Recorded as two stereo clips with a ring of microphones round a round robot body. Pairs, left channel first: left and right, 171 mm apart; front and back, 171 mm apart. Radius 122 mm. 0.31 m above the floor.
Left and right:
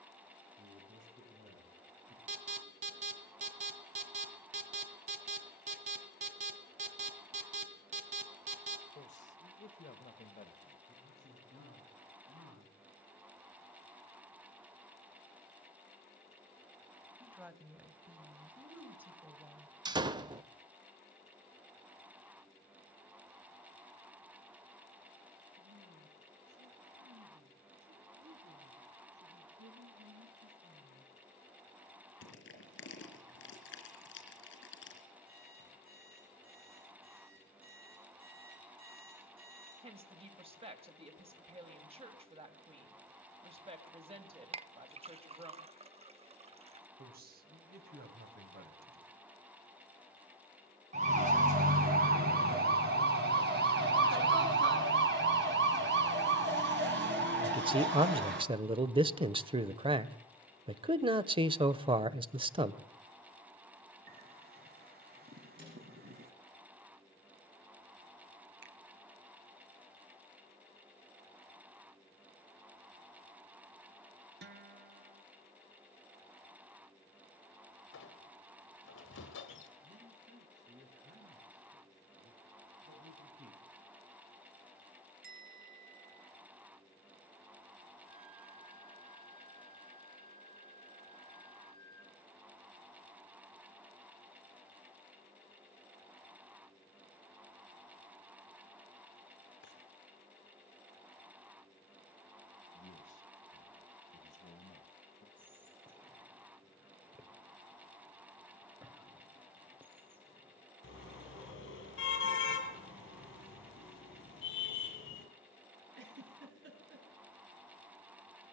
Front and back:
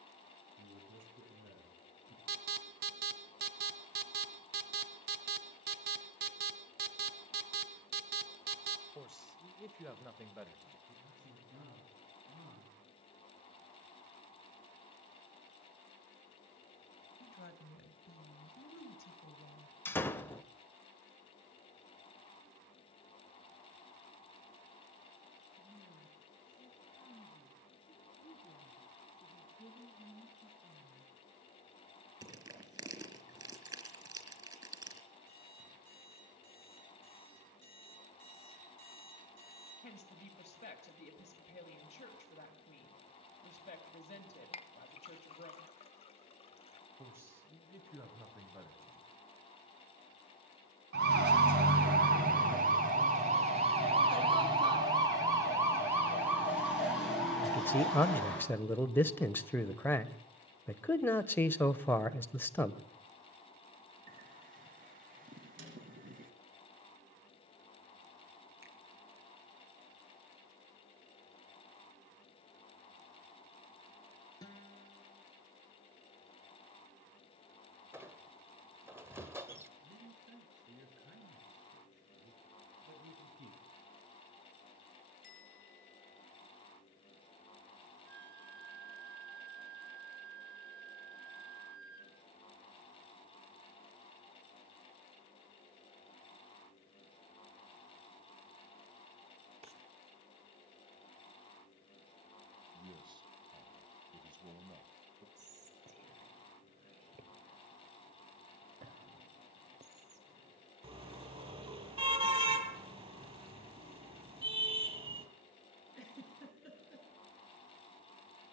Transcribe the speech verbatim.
Miłość Kutynera. Of course, if you have nothing better to do. No, no. You're driving me like you really take a while. Hence the deep respect of the Episcopalian Church for that queen. Respect resented by the Church of Rome. Of course, if you have nothing better to do. I could see objects at a little distance through the crack, but could not see so far as the stump. Yes, it is well enough.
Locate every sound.
0.6 s a man speaking: 150° right, 7.5 m
2.3 s an alarm: 145° right, 1.9 m
8.9 s a man speaking: 95° left, 1.1 m
10.9 s a man speaking: 145° right, 9 m
17.2 s a woman speaking: 10° right, 2.0 m
19.9 s a door slam: 65° right, 0.8 m
25.6 s a woman speaking: 85° right, 5.5 m
32.2 s crushing: 110° left, 4 m
35.3 s an alarm clock: 145° right, 9 m
39.8 s a woman speaking: 45° right, 2.5 m
44.5 s a clink: 45° right, 0.6 m
47.0 s a man speaking: 100° right, 2.5 m
50.9 s a siren: 145° right, 3.5 m; by 58.4 s 85° right, 5 m
57.4 s a man speaking: 65° right, 1.0 m
64.1 s a bird: 130° right, 1.8 m
65.6 s a snare drum: 160° right, 7.5 m
68.6 s a finger snap: 105° right, 1.7 m
74.4 s a guitar: 75° right, 1.4 m
77.9 s a squeak: 105° left, 2 m
79.8 s a man speaking: 145° right, 5.5 m
85.2 s a bell: 55° right, 2.5 m
88.0 s a flute: 175° right, 6.5 m
99.6 s a drawer: 130° left, 4 m
102.7 s a man speaking: 125° left, 1.3 m
105.4 s whispering: 165° right, 1.2 m
110.8 s a car horn: 120° left, 5.5 m
116.0 s a giggle: 90° right, 5.5 m